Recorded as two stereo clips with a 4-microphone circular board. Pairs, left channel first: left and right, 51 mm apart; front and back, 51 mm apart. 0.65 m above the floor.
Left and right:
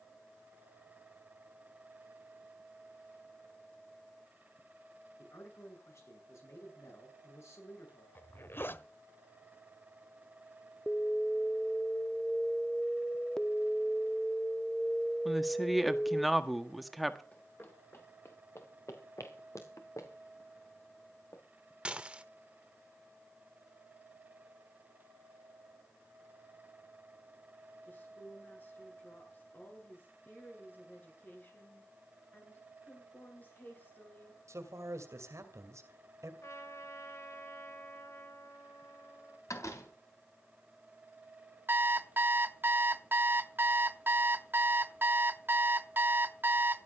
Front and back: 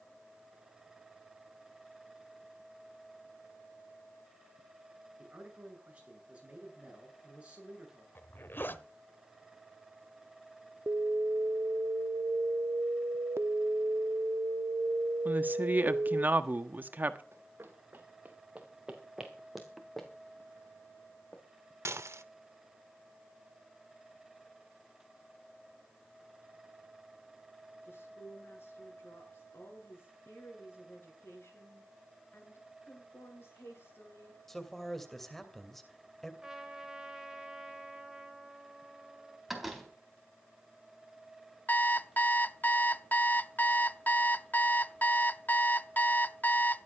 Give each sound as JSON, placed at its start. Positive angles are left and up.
{"t": 5.2, "sound": "a man speaking", "azimuth_deg": 115, "distance_m": 8.0}
{"t": 8.2, "sound": "a zipper", "azimuth_deg": 45, "distance_m": 1.2}
{"t": 10.9, "sound": "an alarm", "azimuth_deg": 165, "distance_m": 0.7}
{"t": 15.2, "sound": "a woman speaking", "azimuth_deg": 180, "distance_m": 1.3}
{"t": 17.3, "sound": "running footsteps", "azimuth_deg": 140, "distance_m": 3.5}
{"t": 21.9, "sound": "dishes clattering", "azimuth_deg": -160, "distance_m": 1.1}
{"t": 27.9, "sound": "a woman speaking", "azimuth_deg": 40, "distance_m": 8.5}
{"t": 34.5, "sound": "a man speaking", "azimuth_deg": -85, "distance_m": 2.5}
{"t": 36.4, "sound": "a trumpet", "azimuth_deg": 100, "distance_m": 3.5}
{"t": 39.5, "sound": "a door slam", "azimuth_deg": 95, "distance_m": 3.5}
{"t": 41.7, "sound": "an alarm clock", "azimuth_deg": -50, "distance_m": 0.6}